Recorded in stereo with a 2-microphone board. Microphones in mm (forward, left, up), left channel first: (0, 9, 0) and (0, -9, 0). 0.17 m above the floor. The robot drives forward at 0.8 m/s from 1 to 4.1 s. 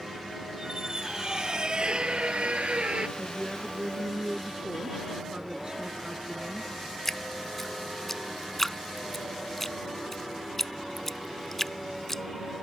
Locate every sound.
0.6 s a squeak: 35° right (ahead or behind); by 3.1 s 65° right (ahead or behind)
3.2 s a woman speaking: 35° right (ahead or behind); by 6.7 s 40° right (ahead or behind)
7.0 s dripping: 15° left (ahead or behind)